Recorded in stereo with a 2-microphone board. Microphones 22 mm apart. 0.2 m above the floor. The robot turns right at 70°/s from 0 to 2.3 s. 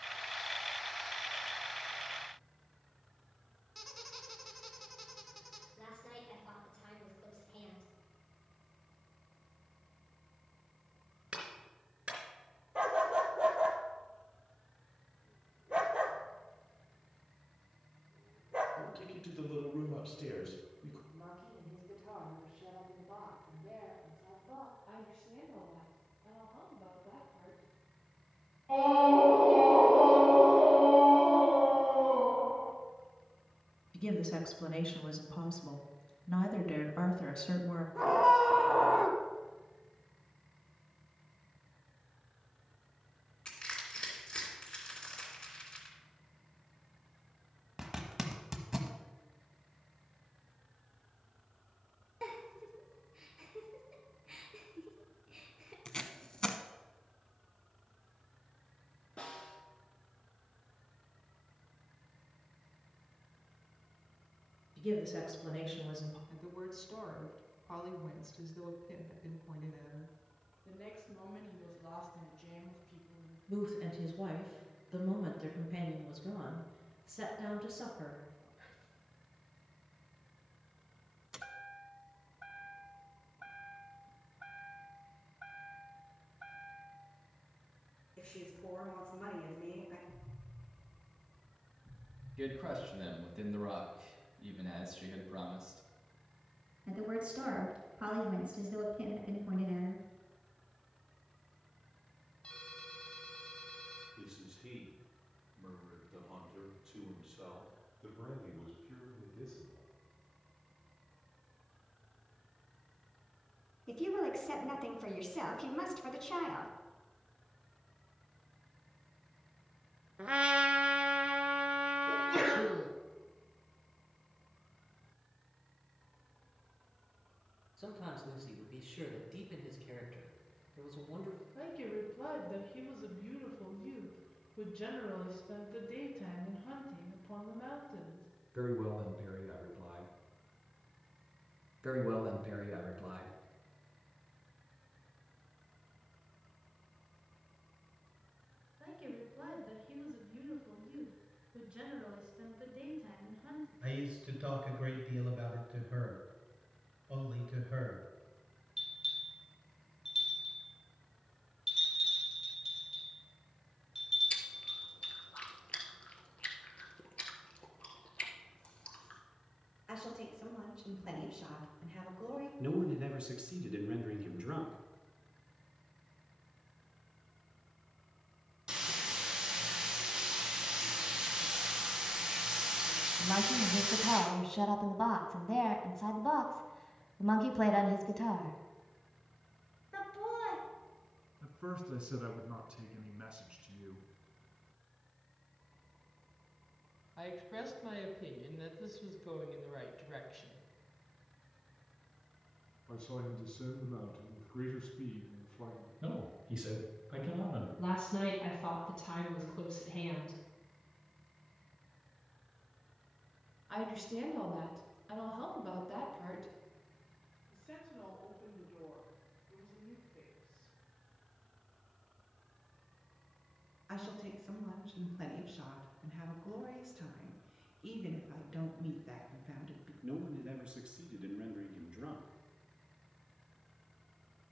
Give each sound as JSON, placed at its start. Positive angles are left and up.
{"t": 3.8, "sound": "a squeak", "side_deg": 0, "distance_m": 1.0}
{"t": 5.8, "sound": "a woman speaking", "side_deg": 50, "distance_m": 4.0}
{"t": 11.3, "sound": "a clap", "side_deg": -65, "distance_m": 3.0}
{"t": 12.8, "sound": "a dog barking", "side_deg": -50, "distance_m": 1.2}
{"t": 18.8, "sound": "a man speaking", "side_deg": 20, "distance_m": 3.5}
{"t": 21.1, "sound": "a woman speaking", "side_deg": -30, "distance_m": 3.0}
{"t": 24.8, "sound": "a woman speaking", "side_deg": 5, "distance_m": 4.0}
{"t": 28.7, "sound": "a scream", "side_deg": 15, "distance_m": 5.0}
{"t": 33.9, "sound": "a woman speaking", "side_deg": 45, "distance_m": 1.4}
{"t": 38.0, "sound": "a scream", "side_deg": -10, "distance_m": 1.2}
{"t": 43.5, "sound": "crushing", "side_deg": 50, "distance_m": 2.5}
{"t": 47.8, "sound": "a zipper", "side_deg": -20, "distance_m": 1.1}
{"t": 52.2, "sound": "a giggle", "side_deg": -25, "distance_m": 1.4}
{"t": 55.9, "sound": "tape being pulled", "side_deg": 35, "distance_m": 0.7}
{"t": 59.2, "sound": "a snare drum", "side_deg": 60, "distance_m": 2.0}
{"t": 64.8, "sound": "a woman speaking", "side_deg": 10, "distance_m": 3.0}
{"t": 66.3, "sound": "a woman speaking", "side_deg": 15, "distance_m": 1.6}
{"t": 70.7, "sound": "a woman speaking", "side_deg": 30, "distance_m": 3.5}
{"t": 73.5, "sound": "a woman speaking", "side_deg": -10, "distance_m": 3.5}
{"t": 78.6, "sound": "whispering", "side_deg": -10, "distance_m": 1.3}
{"t": 81.3, "sound": "a chime", "side_deg": -25, "distance_m": 0.6}
{"t": 88.2, "sound": "a woman speaking", "side_deg": 55, "distance_m": 3.5}
{"t": 90.1, "sound": "an explosion", "side_deg": 30, "distance_m": 4.5}
{"t": 92.4, "sound": "a man speaking", "side_deg": -25, "distance_m": 1.7}
{"t": 96.9, "sound": "a woman speaking", "side_deg": -55, "distance_m": 2.5}
{"t": 102.4, "sound": "a ringtone", "side_deg": 60, "distance_m": 3.0}
{"t": 104.2, "sound": "a man speaking", "side_deg": -15, "distance_m": 4.0}
{"t": 108.0, "sound": "a man speaking", "side_deg": 10, "distance_m": 4.5}
{"t": 113.9, "sound": "a woman speaking", "side_deg": 20, "distance_m": 1.7}
{"t": 120.2, "sound": "a trumpet", "side_deg": -65, "distance_m": 0.6}
{"t": 122.1, "sound": "a sneeze", "side_deg": 5, "distance_m": 2.0}
{"t": 127.8, "sound": "a man speaking", "side_deg": -10, "distance_m": 3.5}
{"t": 131.6, "sound": "a woman speaking", "side_deg": 35, "distance_m": 4.0}
{"t": 138.5, "sound": "a man speaking", "side_deg": -40, "distance_m": 1.5}
{"t": 141.8, "sound": "a man speaking", "side_deg": -40, "distance_m": 2.0}
{"t": 148.8, "sound": "a woman speaking", "side_deg": -50, "distance_m": 3.0}
{"t": 153.8, "sound": "a man speaking", "side_deg": -60, "distance_m": 3.0}
{"t": 158.8, "sound": "a bell", "side_deg": -15, "distance_m": 4.5}
{"t": 164.3, "sound": "chewing", "side_deg": 70, "distance_m": 1.1}
{"t": 169.9, "sound": "a woman speaking", "side_deg": -25, "distance_m": 3.5}
{"t": 172.6, "sound": "a man speaking", "side_deg": -55, "distance_m": 1.9}
{"t": 178.7, "sound": "frying", "side_deg": -40, "distance_m": 1.9}
{"t": 183.2, "sound": "a woman speaking", "side_deg": 20, "distance_m": 1.1}
{"t": 189.9, "sound": "laughter", "side_deg": 30, "distance_m": 2.5}
{"t": 191.4, "sound": "a man speaking", "side_deg": -50, "distance_m": 1.8}
{"t": 197.2, "sound": "a woman speaking", "side_deg": 0, "distance_m": 1.3}
{"t": 202.9, "sound": "a man speaking", "side_deg": 50, "distance_m": 1.8}
{"t": 206.0, "sound": "a man speaking", "side_deg": -35, "distance_m": 3.5}
{"t": 207.8, "sound": "a woman speaking", "side_deg": 45, "distance_m": 1.7}
{"t": 213.7, "sound": "a woman speaking", "side_deg": 0, "distance_m": 2.5}
{"t": 217.5, "sound": "a woman speaking", "side_deg": 45, "distance_m": 4.0}
{"t": 223.9, "sound": "a woman speaking", "side_deg": -10, "distance_m": 3.0}
{"t": 230.0, "sound": "a man speaking", "side_deg": -50, "distance_m": 2.5}